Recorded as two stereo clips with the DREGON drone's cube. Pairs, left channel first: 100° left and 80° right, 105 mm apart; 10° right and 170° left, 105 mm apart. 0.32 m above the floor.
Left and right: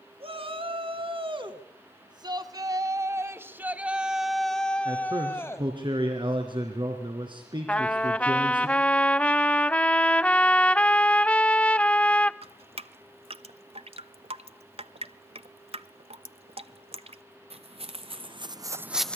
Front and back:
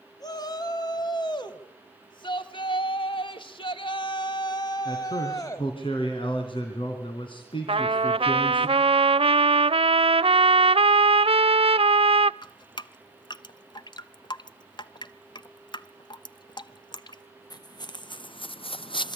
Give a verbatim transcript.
At first, Pulcheria Alexandrovna was speechless with joy.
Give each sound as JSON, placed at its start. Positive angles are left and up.
{"t": 0.2, "sound": "a shout", "azimuth_deg": -60, "distance_m": 2.5}
{"t": 4.8, "sound": "a man speaking", "azimuth_deg": -40, "distance_m": 3.5}
{"t": 7.7, "sound": "a trumpet", "azimuth_deg": 175, "distance_m": 0.6}
{"t": 12.4, "sound": "dripping", "azimuth_deg": -55, "distance_m": 0.7}
{"t": 17.5, "sound": "footsteps", "azimuth_deg": -60, "distance_m": 1.4}